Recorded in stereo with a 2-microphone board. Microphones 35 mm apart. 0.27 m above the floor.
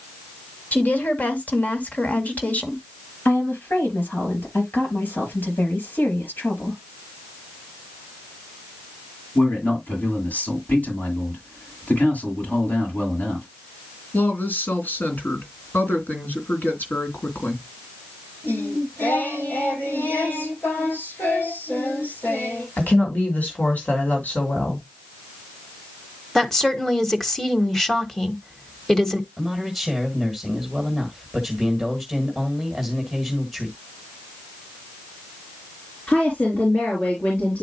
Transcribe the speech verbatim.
She did her best to mask her agitation. I am afraid, Miss Holland, I've got myself into very serious trouble. Were it not for villainous saltpetre, my lord, the castle would hold out well enough. Love is self-centered. Other things it forgets very quickly. I cannot leave this forest that I love so well. That certainly is exceedingly shocking. It is an... A moderate share of nursing is well enough, but should be indulged in only as an occasional treat. Hyacinth and Merriwig went into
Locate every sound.
0.7 s a woman speaking: 50° left (ahead or behind), 1.8 m
3.2 s a woman speaking: 75° left (ahead or behind), 4 m
9.3 s a man speaking: 55° left (ahead or behind), 6 m
14.1 s a woman speaking: 65° left (ahead or behind), 3.5 m
18.4 s singing: 80° left, 8.5 m
22.8 s a woman speaking: 55° left (ahead or behind), 2 m
26.4 s a woman speaking: 10° left (ahead or behind), 1.3 m
29.4 s a man speaking: centre (ahead or behind), 1.7 m
36.1 s a woman speaking: 45° left (ahead or behind), 4.5 m